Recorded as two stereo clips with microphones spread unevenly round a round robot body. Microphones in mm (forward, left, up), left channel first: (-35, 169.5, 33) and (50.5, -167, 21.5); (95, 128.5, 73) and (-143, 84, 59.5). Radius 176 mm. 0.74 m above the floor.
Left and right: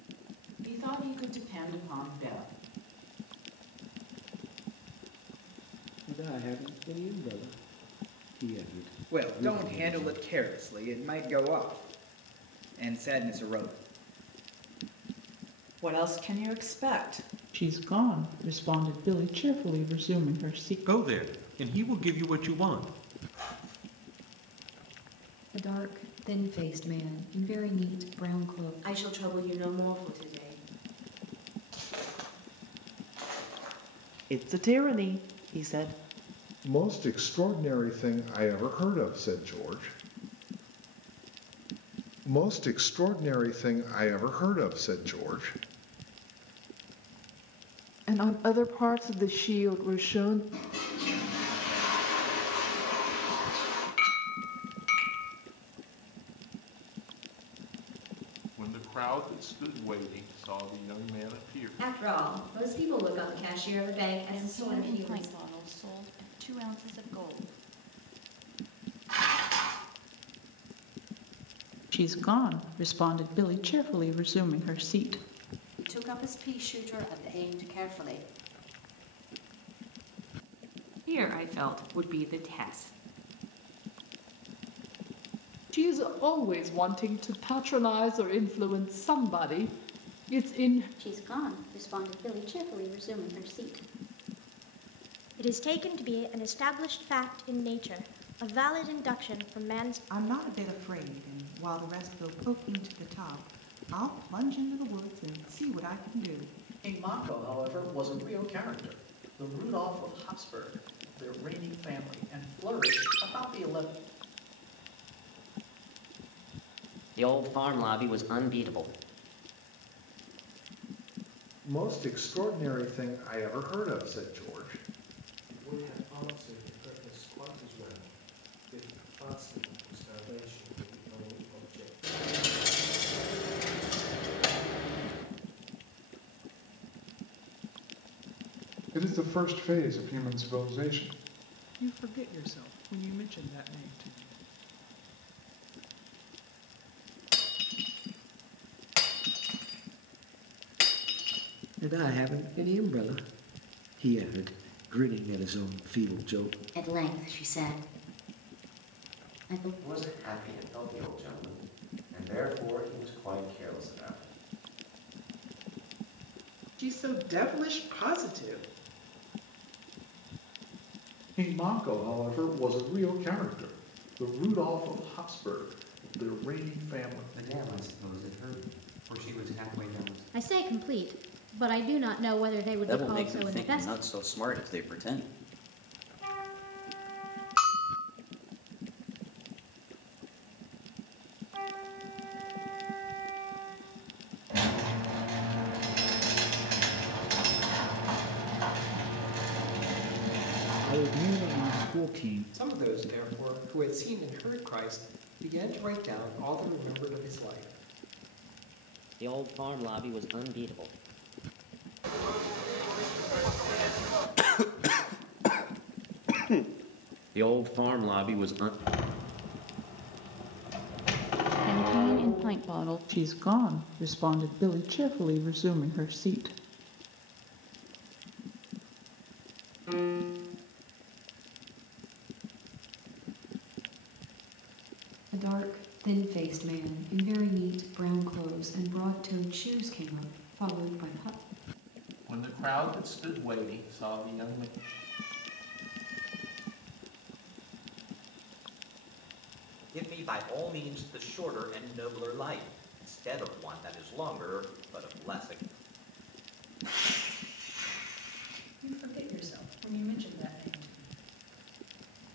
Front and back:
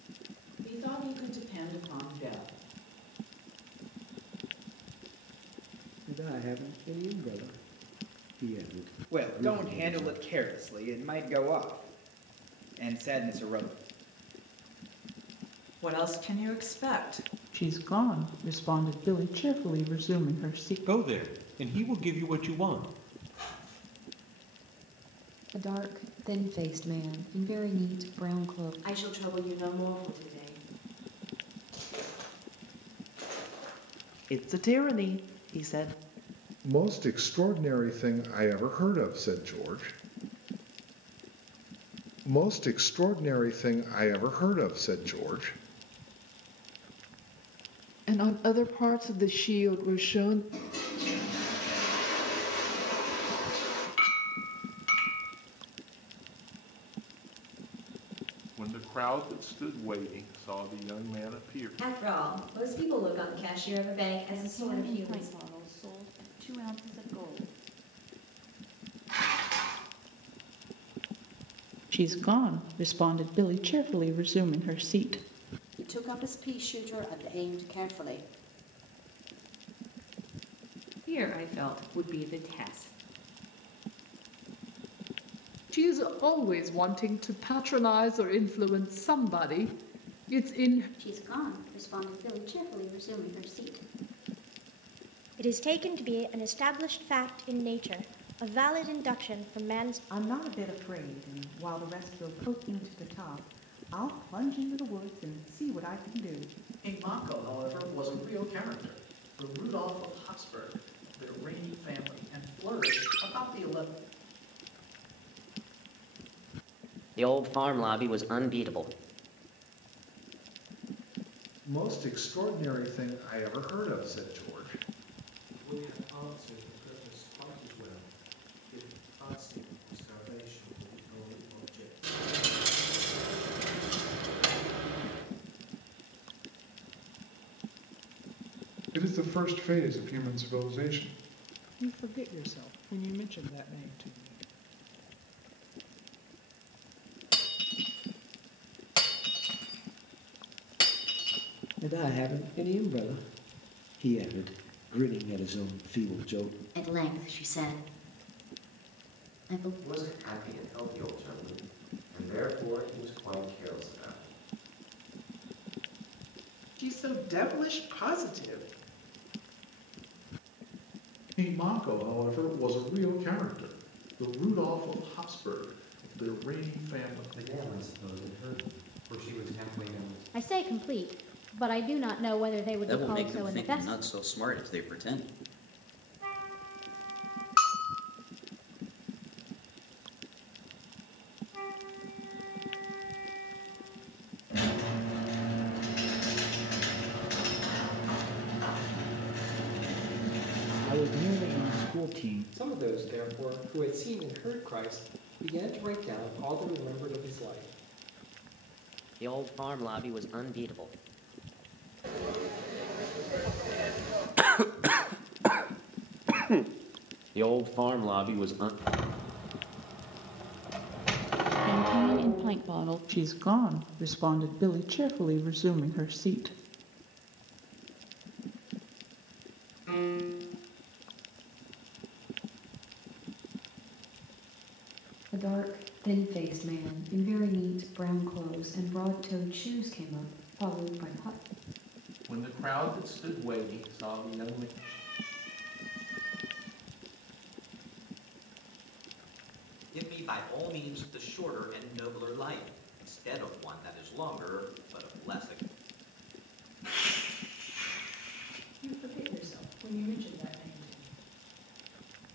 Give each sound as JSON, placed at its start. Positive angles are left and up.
{"t": 0.6, "sound": "a woman speaking", "azimuth_deg": -45, "distance_m": 3.0}
{"t": 6.1, "sound": "a man speaking", "azimuth_deg": 165, "distance_m": 1.0}
{"t": 9.1, "sound": "a man speaking", "azimuth_deg": -125, "distance_m": 1.0}
{"t": 15.8, "sound": "a woman speaking", "azimuth_deg": -15, "distance_m": 1.6}
{"t": 17.5, "sound": "a woman speaking", "azimuth_deg": -60, "distance_m": 0.9}
{"t": 20.9, "sound": "a man speaking", "azimuth_deg": -115, "distance_m": 0.8}
{"t": 23.3, "sound": "a squeak", "azimuth_deg": 5, "distance_m": 3.0}
{"t": 25.5, "sound": "a woman speaking", "azimuth_deg": 135, "distance_m": 1.2}
{"t": 28.8, "sound": "a woman speaking", "azimuth_deg": -25, "distance_m": 2.5}
{"t": 31.7, "sound": "footsteps", "azimuth_deg": -70, "distance_m": 3.5}
{"t": 34.3, "sound": "a woman speaking", "azimuth_deg": -25, "distance_m": 0.5}
{"t": 36.6, "sound": "a man speaking", "azimuth_deg": 170, "distance_m": 0.7}
{"t": 42.2, "sound": "a man speaking", "azimuth_deg": 55, "distance_m": 0.8}
{"t": 48.1, "sound": "a woman speaking", "azimuth_deg": 25, "distance_m": 0.8}
{"t": 50.5, "sound": "a toilet flushing", "azimuth_deg": 55, "distance_m": 5.0}
{"t": 54.0, "sound": "a clink", "azimuth_deg": 45, "distance_m": 1.7}
{"t": 58.6, "sound": "a man speaking", "azimuth_deg": 95, "distance_m": 1.3}
{"t": 61.8, "sound": "a woman speaking", "azimuth_deg": -25, "distance_m": 4.0}
{"t": 64.3, "sound": "a woman speaking", "azimuth_deg": -85, "distance_m": 1.1}
{"t": 69.1, "sound": "dishes clattering", "azimuth_deg": -125, "distance_m": 0.6}
{"t": 71.9, "sound": "a woman speaking", "azimuth_deg": 140, "distance_m": 0.9}
{"t": 75.8, "sound": "a woman speaking", "azimuth_deg": 80, "distance_m": 1.9}
{"t": 81.1, "sound": "a woman speaking", "azimuth_deg": -45, "distance_m": 0.9}
{"t": 85.7, "sound": "a woman speaking", "azimuth_deg": 40, "distance_m": 0.8}
{"t": 91.0, "sound": "a woman speaking", "azimuth_deg": 15, "distance_m": 2.0}
{"t": 95.4, "sound": "a woman speaking", "azimuth_deg": 150, "distance_m": 0.7}
{"t": 100.1, "sound": "a woman speaking", "azimuth_deg": -70, "distance_m": 1.0}
{"t": 106.8, "sound": "a man speaking", "azimuth_deg": 10, "distance_m": 4.5}
{"t": 112.8, "sound": "a ringtone", "azimuth_deg": -125, "distance_m": 0.8}
{"t": 117.2, "sound": "a man speaking", "azimuth_deg": 105, "distance_m": 1.2}
{"t": 121.7, "sound": "a man speaking", "azimuth_deg": 20, "distance_m": 1.5}
{"t": 125.5, "sound": "a man speaking", "azimuth_deg": -5, "distance_m": 3.0}
{"t": 132.0, "sound": "a dropped coin", "azimuth_deg": 170, "distance_m": 2.5}
{"t": 138.9, "sound": "a man speaking", "azimuth_deg": -150, "distance_m": 1.6}
{"t": 141.8, "sound": "a woman speaking", "azimuth_deg": 70, "distance_m": 1.1}
{"t": 147.3, "sound": "breaking glass", "azimuth_deg": 80, "distance_m": 2.5}
{"t": 151.8, "sound": "a man speaking", "azimuth_deg": -45, "distance_m": 0.8}
{"t": 156.8, "sound": "a woman speaking", "azimuth_deg": 40, "distance_m": 2.0}
{"t": 159.8, "sound": "a man speaking", "azimuth_deg": 15, "distance_m": 5.0}
{"t": 166.8, "sound": "a woman speaking", "azimuth_deg": -20, "distance_m": 1.7}
{"t": 171.4, "sound": "a man speaking", "azimuth_deg": 20, "distance_m": 1.7}
{"t": 177.3, "sound": "a man speaking", "azimuth_deg": -105, "distance_m": 2.5}
{"t": 180.3, "sound": "a woman speaking", "azimuth_deg": -75, "distance_m": 0.6}
{"t": 182.9, "sound": "a man speaking", "azimuth_deg": 20, "distance_m": 1.2}
{"t": 186.2, "sound": "a flute", "azimuth_deg": 165, "distance_m": 3.0}
{"t": 187.6, "sound": "a bell", "azimuth_deg": 10, "distance_m": 1.3}
{"t": 191.5, "sound": "a flute", "azimuth_deg": -70, "distance_m": 3.5}
{"t": 194.5, "sound": "a squeak", "azimuth_deg": -45, "distance_m": 1.4}
{"t": 200.9, "sound": "a man speaking", "azimuth_deg": -120, "distance_m": 0.8}
{"t": 202.5, "sound": "a man speaking", "azimuth_deg": -100, "distance_m": 2.0}
{"t": 209.2, "sound": "a man speaking", "azimuth_deg": -90, "distance_m": 0.6}
{"t": 212.0, "sound": "frying", "azimuth_deg": -105, "distance_m": 0.7}
{"t": 214.4, "sound": "a cough", "azimuth_deg": 130, "distance_m": 0.5}
{"t": 217.3, "sound": "a man speaking", "azimuth_deg": -115, "distance_m": 0.8}
{"t": 218.8, "sound": "a door slam", "azimuth_deg": 100, "distance_m": 3.0}
{"t": 221.7, "sound": "a woman speaking", "azimuth_deg": -165, "distance_m": 0.5}
{"t": 223.1, "sound": "a woman speaking", "azimuth_deg": -135, "distance_m": 0.6}
{"t": 229.9, "sound": "a piano", "azimuth_deg": 5, "distance_m": 4.0}
{"t": 235.3, "sound": "a woman speaking", "azimuth_deg": -75, "distance_m": 1.6}
{"t": 242.3, "sound": "a man speaking", "azimuth_deg": -75, "distance_m": 4.0}
{"t": 244.8, "sound": "a cat meowing", "azimuth_deg": 25, "distance_m": 4.5}
{"t": 249.9, "sound": "a man speaking", "azimuth_deg": 5, "distance_m": 2.5}
{"t": 256.8, "sound": "laughter", "azimuth_deg": 0, "distance_m": 7.0}
{"t": 258.8, "sound": "a woman speaking", "azimuth_deg": -75, "distance_m": 3.5}